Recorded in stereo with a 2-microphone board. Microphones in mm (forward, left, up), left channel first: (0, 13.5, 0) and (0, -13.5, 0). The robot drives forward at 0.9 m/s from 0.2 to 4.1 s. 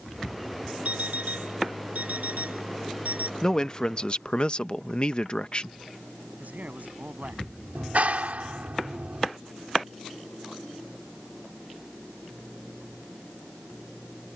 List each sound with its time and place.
0.8 s an alarm clock: 65° right (ahead or behind); by 3.3 s 80° right
3.4 s a man speaking: 20° left (ahead or behind); by 5.8 s 35° left (ahead or behind)
6.4 s a man speaking: 70° right (ahead or behind)
7.8 s a clap: 65° right (ahead or behind)